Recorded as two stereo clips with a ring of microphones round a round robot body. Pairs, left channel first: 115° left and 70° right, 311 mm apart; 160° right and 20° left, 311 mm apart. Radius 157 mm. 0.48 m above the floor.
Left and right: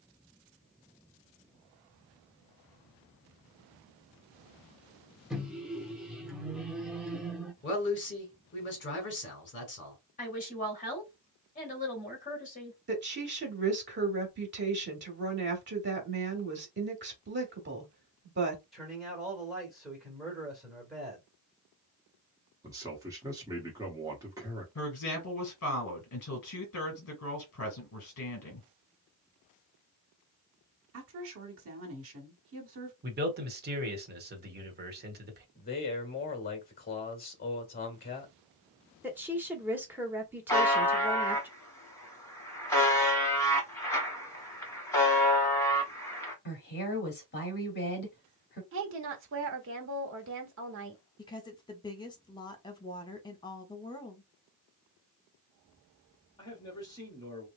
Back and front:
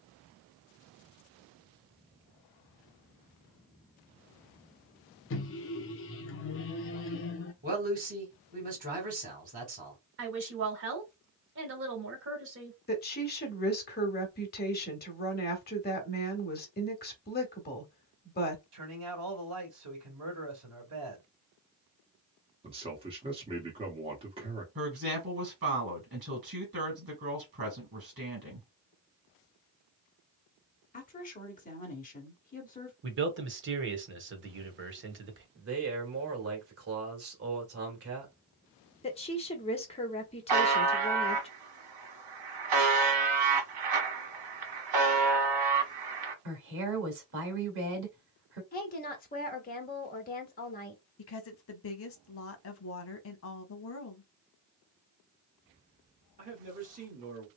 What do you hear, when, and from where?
5.3 s a microwave: 155° right, 0.6 m
7.6 s a man speaking: 75° left, 1.9 m
10.2 s a woman speaking: 55° left, 1.9 m
12.9 s a woman speaking: 110° right, 1.4 m
18.7 s a man speaking: 20° left, 2 m
22.6 s a man speaking: 10° right, 1.1 m
24.8 s a woman speaking: 80° left, 1.9 m
30.9 s a woman speaking: 100° right, 1.5 m
33.0 s a man speaking: 20° right, 1.2 m
35.5 s a man speaking: 55° left, 1.6 m
39.0 s a woman speaking: 140° right, 0.9 m
40.5 s a buzzer: 30° left, 1.3 m
46.5 s a woman speaking: 60° left, 1.8 m
48.7 s a woman speaking: 105° right, 1.2 m
51.2 s a woman speaking: 175° right, 0.9 m
56.4 s a man speaking: 50° left, 1.5 m